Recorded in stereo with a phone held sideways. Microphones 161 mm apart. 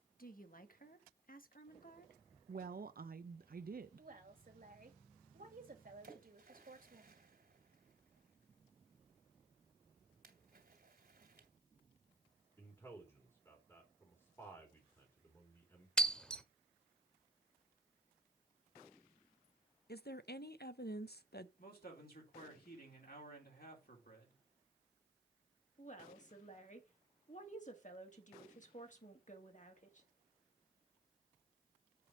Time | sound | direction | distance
0.2 | a woman speaking | 60° left (ahead or behind) | 1.3 m
2.5 | a woman speaking | 65° right (ahead or behind) | 0.5 m
4.0 | a woman speaking | 60° right (ahead or behind) | 2.5 m
6.0 | a splash | 70° right (ahead or behind) | 2.5 m
12.6 | a man speaking | 15° left (ahead or behind) | 3 m
16.0 | breaking glass | 5° left (ahead or behind) | 0.9 m
19.9 | a woman speaking | 85° left | 0.7 m
21.6 | a man speaking | 75° left (ahead or behind) | 3.5 m
25.8 | a woman speaking | 50° left (ahead or behind) | 2 m